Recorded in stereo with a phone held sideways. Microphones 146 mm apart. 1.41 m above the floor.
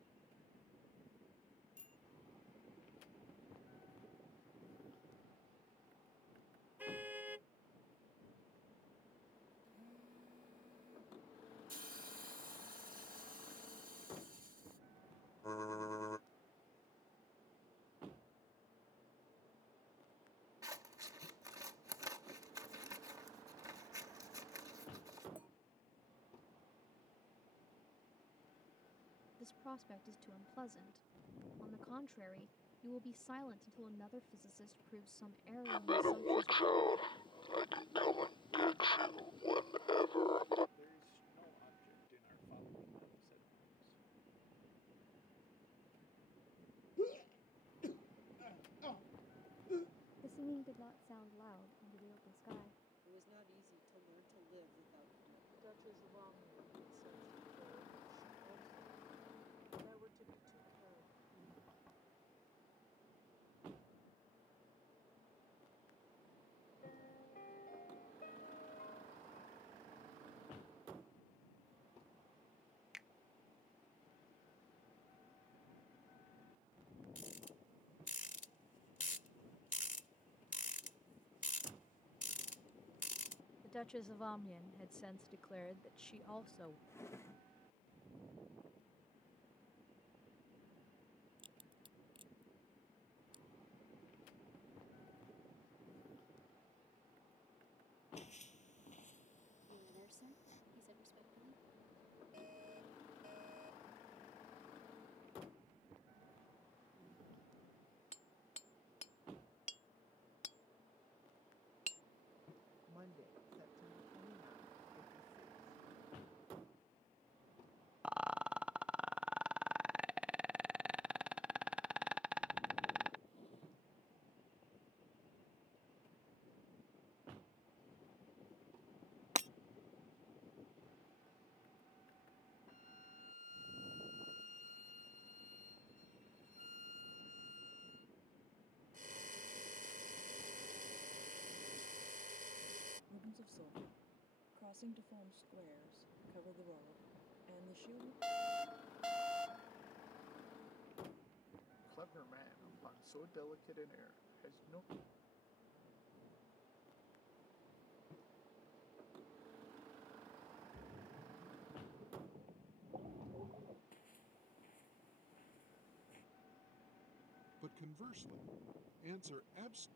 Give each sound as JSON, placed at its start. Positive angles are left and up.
{"t": 1.8, "sound": "a bicycle bell", "side_deg": -55}
{"t": 6.8, "sound": "a car horn", "side_deg": -10}
{"t": 9.6, "sound": "a phone buzzing", "side_deg": -65}
{"t": 11.7, "sound": "a hiss", "side_deg": -75}
{"t": 15.4, "sound": "typing on a keyboard", "side_deg": 25}
{"t": 20.6, "sound": "scissors", "side_deg": -25}
{"t": 25.4, "sound": "a clink", "side_deg": -15}
{"t": 29.4, "sound": "a woman speaking", "side_deg": 5}
{"t": 35.6, "sound": "laughter", "side_deg": 35}
{"t": 40.8, "sound": "a man speaking", "side_deg": 85}
{"t": 47.0, "sound": "a shout", "side_deg": 65}
{"t": 50.2, "sound": "a woman speaking", "side_deg": 20}
{"t": 53.0, "sound": "a woman speaking", "side_deg": -50}
{"t": 55.5, "sound": "a woman speaking", "side_deg": -25}
{"t": 61.5, "sound": "knocking", "side_deg": 0}
{"t": 66.8, "sound": "a piano", "side_deg": 75}
{"t": 72.9, "sound": "a finger snap", "side_deg": -5}
{"t": 77.2, "sound": "a rattle", "side_deg": 60}
{"t": 83.6, "sound": "a woman speaking", "side_deg": 5}
{"t": 86.9, "sound": "a drawer", "side_deg": 15}
{"t": 91.4, "sound": "a crack", "side_deg": -35}
{"t": 98.2, "sound": "footsteps", "side_deg": 50}
{"t": 99.7, "sound": "a woman speaking", "side_deg": -55}
{"t": 102.3, "sound": "an alarm", "side_deg": -70}
{"t": 108.1, "sound": "hammering", "side_deg": 50}
{"t": 112.9, "sound": "a woman speaking", "side_deg": -25}
{"t": 118.0, "sound": "a rattle", "side_deg": -5}
{"t": 123.3, "sound": "a drawer", "side_deg": 45}
{"t": 129.3, "sound": "breaking glass", "side_deg": -55}
{"t": 132.7, "sound": "a violin", "side_deg": -60}
{"t": 138.9, "sound": "a drill", "side_deg": -70}
{"t": 143.1, "sound": "a woman speaking", "side_deg": -80}
{"t": 148.2, "sound": "an alarm", "side_deg": -5}
{"t": 151.8, "sound": "a man speaking", "side_deg": 25}
{"t": 160.7, "sound": "a splash", "side_deg": -60}
{"t": 163.9, "sound": "footsteps", "side_deg": 65}
{"t": 167.6, "sound": "a man speaking", "side_deg": -50}